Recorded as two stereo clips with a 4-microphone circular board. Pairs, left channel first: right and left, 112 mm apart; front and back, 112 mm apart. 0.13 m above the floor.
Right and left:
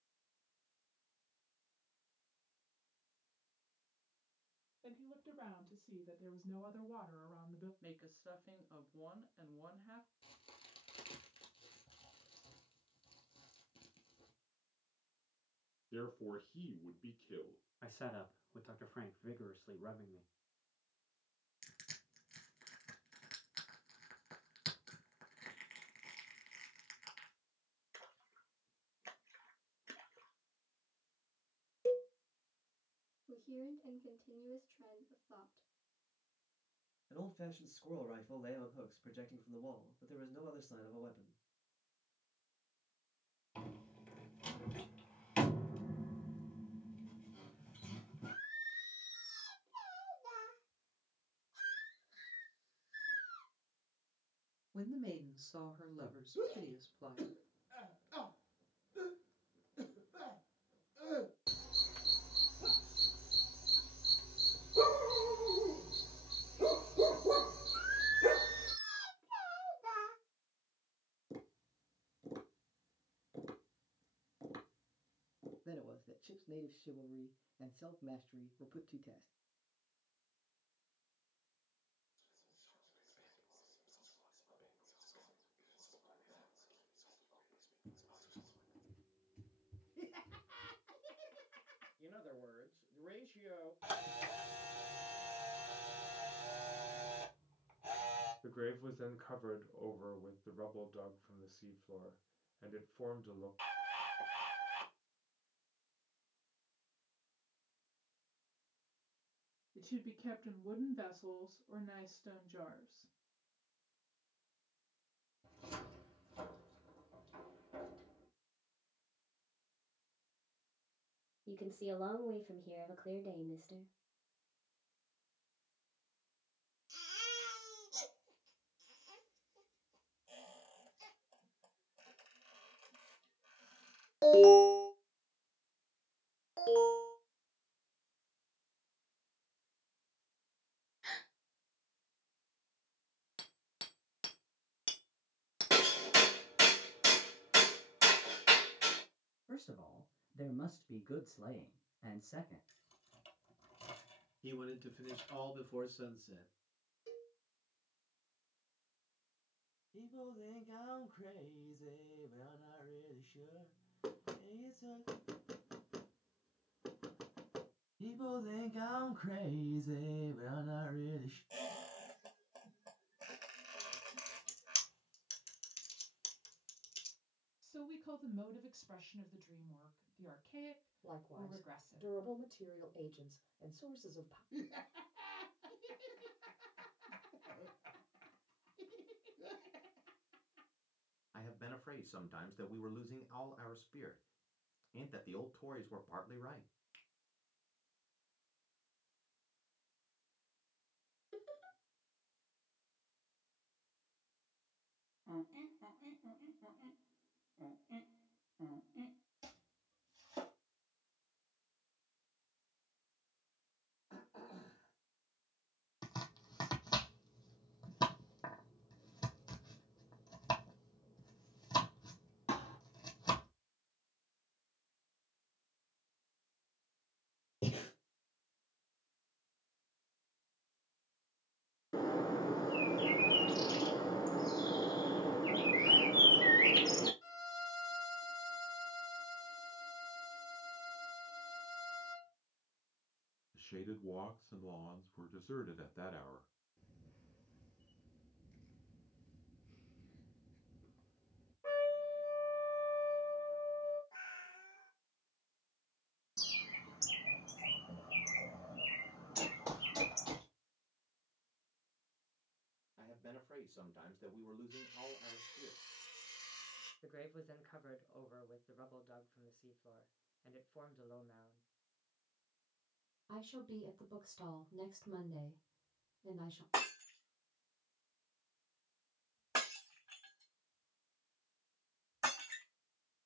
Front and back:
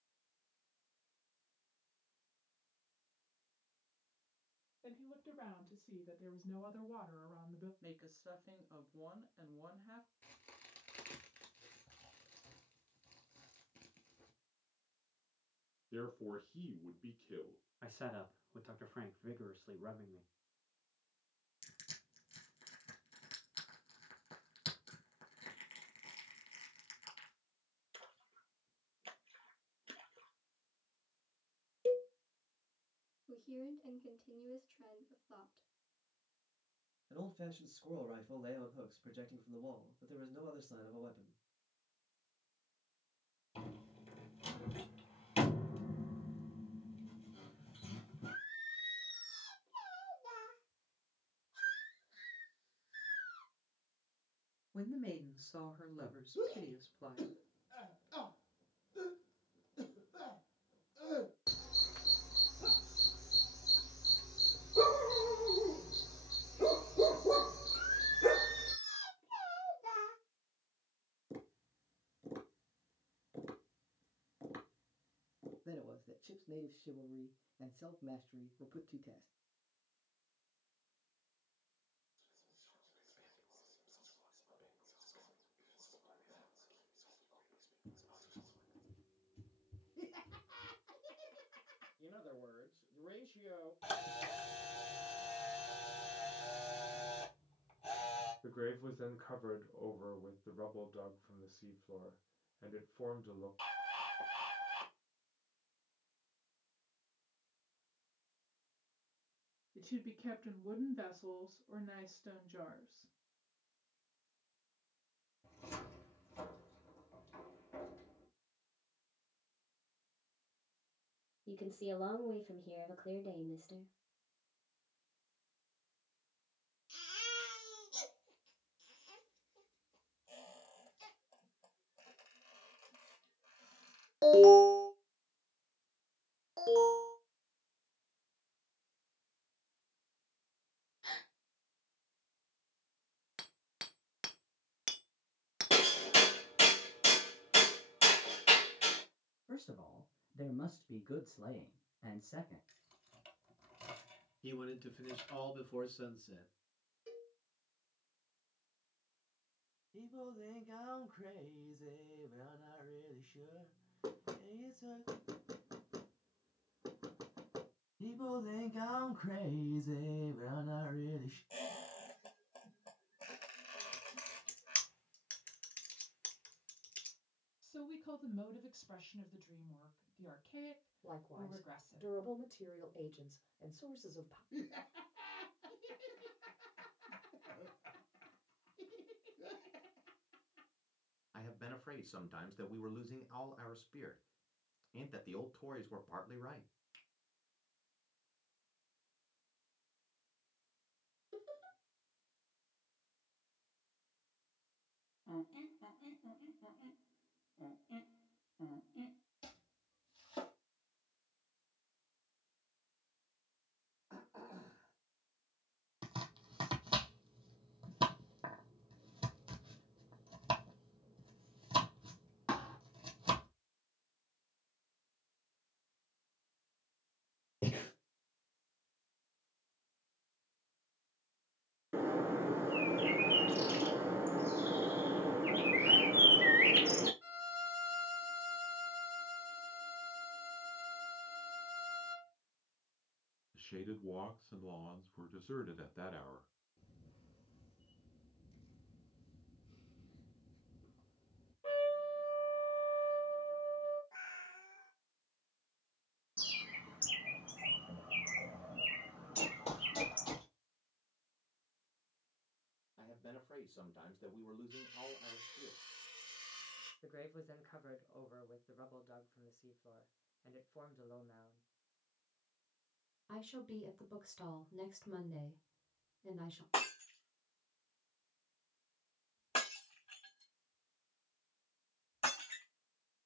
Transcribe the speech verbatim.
Then he looked around to see that there was no other water around the building. Make a stuffing of one and one half. Therefore he would be killed. I sat up, with Doctor Frank vigorously rubbing me. Coherent and continuous trend of thought. An old-fashioned squirrel rifle lay on hooks projecting from the wall, but there was no other sign of a weapon. When the maiden saw her lover's piteous plight, then it was that Chip's native chivalry and self-mastery were put to test. In other words, the ratio... The grave was then covered over with the rubble dug from the seafloor, and it formed a look... It should be kept in wooden vessels or nice stone jars. You can see a long way from here of a clear day, mister. First of all, there must be good sleighing, and second, he wanted to finish all before sunset. People think I'm crazy, but I'm not really sure. It's a... People think I'm crazy, but I'm not really sure. So we call the mode of expression of the dream work the archaic Likewise, or regressive. Durable material agents and sources of power. I have been afraid sometimes that we were losing all our spirit, and that the old Tories were partly right. Shaded walks and lawns were deserted at that hour. I have been afraid sometimes that we were losing all our spirit. The grave was then covered over with the rubble dug from the seafloor, and it formed a low mound. I shall be at the bookstall next Monday, and I shall...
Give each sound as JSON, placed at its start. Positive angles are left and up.
{"t": 4.8, "sound": "a woman speaking", "azimuth_deg": 55, "distance_m": 3.0}
{"t": 7.8, "sound": "a woman speaking", "azimuth_deg": 145, "distance_m": 1.2}
{"t": 10.2, "sound": "a crack", "azimuth_deg": -75, "distance_m": 1.0}
{"t": 15.9, "sound": "a man speaking", "azimuth_deg": -145, "distance_m": 1.6}
{"t": 17.8, "sound": "a man speaking", "azimuth_deg": -135, "distance_m": 1.5}
{"t": 21.6, "sound": "crushing", "azimuth_deg": -5, "distance_m": 2.0}
{"t": 27.9, "sound": "a splash", "azimuth_deg": 155, "distance_m": 0.7}
{"t": 31.9, "sound": "a cowbell", "azimuth_deg": -155, "distance_m": 1.1}
{"t": 33.3, "sound": "a woman speaking", "azimuth_deg": 100, "distance_m": 1.7}
{"t": 37.1, "sound": "a man speaking", "azimuth_deg": -145, "distance_m": 2.0}
{"t": 43.5, "sound": "a door slam", "azimuth_deg": -10, "distance_m": 1.7}
{"t": 48.2, "sound": "singing", "azimuth_deg": 35, "distance_m": 3.0}
{"t": 54.7, "sound": "a woman speaking", "azimuth_deg": 65, "distance_m": 1.7}
{"t": 56.4, "sound": "a shout", "azimuth_deg": 30, "distance_m": 1.8}
{"t": 61.5, "sound": "a dog barking", "azimuth_deg": 55, "distance_m": 2.5}
{"t": 67.7, "sound": "singing", "azimuth_deg": 15, "distance_m": 2.5}
{"t": 71.3, "sound": "tapping", "azimuth_deg": 125, "distance_m": 1.8}
{"t": 75.7, "sound": "a man speaking", "azimuth_deg": 150, "distance_m": 1.3}
{"t": 82.2, "sound": "whispering", "azimuth_deg": -135, "distance_m": 1.5}
{"t": 87.8, "sound": "a cupboard door", "azimuth_deg": 10, "distance_m": 1.5}
{"t": 90.0, "sound": "laughter", "azimuth_deg": -25, "distance_m": 1.3}
{"t": 92.0, "sound": "a man speaking", "azimuth_deg": 20, "distance_m": 2.5}
{"t": 93.8, "sound": "a camera shutter", "azimuth_deg": 15, "distance_m": 3.0}
{"t": 98.4, "sound": "a man speaking", "azimuth_deg": -5, "distance_m": 1.2}
{"t": 103.6, "sound": "a scream", "azimuth_deg": 25, "distance_m": 2.5}
{"t": 109.8, "sound": "a woman speaking", "azimuth_deg": 120, "distance_m": 1.2}
{"t": 115.4, "sound": "a cupboard door", "azimuth_deg": 65, "distance_m": 1.7}
{"t": 121.5, "sound": "a woman speaking", "azimuth_deg": 20, "distance_m": 2.5}
{"t": 126.9, "sound": "a baby crying", "azimuth_deg": 35, "distance_m": 2.5}
{"t": 130.3, "sound": "a squeak", "azimuth_deg": 65, "distance_m": 3.0}
{"t": 134.2, "sound": "an alarm", "azimuth_deg": -140, "distance_m": 1.1}
{"t": 136.6, "sound": "an alarm", "azimuth_deg": -160, "distance_m": 1.1}
{"t": 141.0, "sound": "a gasp", "azimuth_deg": 0, "distance_m": 1.0}
{"t": 143.4, "sound": "hammering", "azimuth_deg": -100, "distance_m": 1.1}
{"t": 145.7, "sound": "hammering", "azimuth_deg": 30, "distance_m": 2.5}
{"t": 149.5, "sound": "a man speaking", "azimuth_deg": -40, "distance_m": 1.7}
{"t": 152.7, "sound": "keys jangling", "azimuth_deg": -105, "distance_m": 2.0}
{"t": 154.4, "sound": "a man speaking", "azimuth_deg": 60, "distance_m": 1.5}
{"t": 157.1, "sound": "a cowbell", "azimuth_deg": -120, "distance_m": 1.9}
{"t": 159.9, "sound": "singing", "azimuth_deg": -100, "distance_m": 1.1}
{"t": 164.0, "sound": "knocking", "azimuth_deg": 175, "distance_m": 1.0}
{"t": 168.0, "sound": "singing", "azimuth_deg": 70, "distance_m": 3.0}
{"t": 171.5, "sound": "a squeak", "azimuth_deg": 40, "distance_m": 2.5}
{"t": 173.8, "sound": "typing on a keyboard", "azimuth_deg": -75, "distance_m": 0.7}
{"t": 177.6, "sound": "a woman speaking", "azimuth_deg": 40, "distance_m": 3.0}
{"t": 181.0, "sound": "a woman speaking", "azimuth_deg": 60, "distance_m": 3.0}
{"t": 184.5, "sound": "laughter", "azimuth_deg": 50, "distance_m": 2.5}
{"t": 191.3, "sound": "a man speaking", "azimuth_deg": -65, "distance_m": 1.3}
{"t": 196.9, "sound": "a finger snap", "azimuth_deg": 150, "distance_m": 1.1}
{"t": 201.3, "sound": "laughter", "azimuth_deg": -170, "distance_m": 1.9}
{"t": 205.3, "sound": "a squeak", "azimuth_deg": 30, "distance_m": 1.3}
{"t": 209.4, "sound": "chopping", "azimuth_deg": 40, "distance_m": 2.5}
{"t": 214.1, "sound": "throat clearing", "azimuth_deg": -115, "distance_m": 1.8}
{"t": 216.0, "sound": "chopping", "azimuth_deg": -140, "distance_m": 0.8}
{"t": 222.5, "sound": "a thud", "azimuth_deg": -85, "distance_m": 1.7}
{"t": 227.6, "sound": "breathing", "azimuth_deg": -70, "distance_m": 0.7}
{"t": 231.9, "sound": "a bird", "azimuth_deg": -120, "distance_m": 0.8}
{"t": 237.2, "sound": "a violin", "azimuth_deg": -120, "distance_m": 1.6}
{"t": 243.5, "sound": "a man speaking", "azimuth_deg": -60, "distance_m": 1.1}
{"t": 246.8, "sound": "a camera shutter", "azimuth_deg": -15, "distance_m": 1.0}
{"t": 251.6, "sound": "a trumpet", "azimuth_deg": -25, "distance_m": 0.9}
{"t": 254.1, "sound": "a cat meowing", "azimuth_deg": -50, "distance_m": 0.7}
{"t": 256.4, "sound": "a bird", "azimuth_deg": -120, "distance_m": 1.8}
{"t": 259.4, "sound": "running footsteps", "azimuth_deg": 10, "distance_m": 2.5}
{"t": 263.0, "sound": "a man speaking", "azimuth_deg": 30, "distance_m": 2.5}
{"t": 264.7, "sound": "cutlery clinking", "azimuth_deg": -140, "distance_m": 1.7}
{"t": 267.0, "sound": "a man speaking", "azimuth_deg": -25, "distance_m": 1.2}
{"t": 273.3, "sound": "a woman speaking", "azimuth_deg": 100, "distance_m": 1.7}
{"t": 276.7, "sound": "breaking glass", "azimuth_deg": 30, "distance_m": 2.5}